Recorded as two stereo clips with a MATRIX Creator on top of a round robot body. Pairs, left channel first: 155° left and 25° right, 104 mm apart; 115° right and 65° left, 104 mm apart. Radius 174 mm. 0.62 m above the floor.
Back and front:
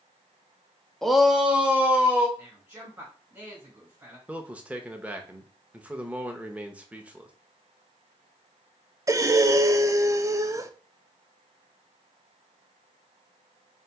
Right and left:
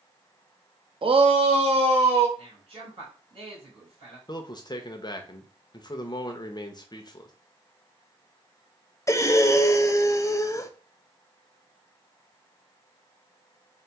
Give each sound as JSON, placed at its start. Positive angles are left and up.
{"t": 1.0, "sound": "a shout", "azimuth_deg": 70, "distance_m": 0.8}
{"t": 2.4, "sound": "a man speaking", "azimuth_deg": 45, "distance_m": 3.5}
{"t": 4.3, "sound": "a man speaking", "azimuth_deg": -95, "distance_m": 0.8}
{"t": 9.1, "sound": "breathing", "azimuth_deg": -70, "distance_m": 0.6}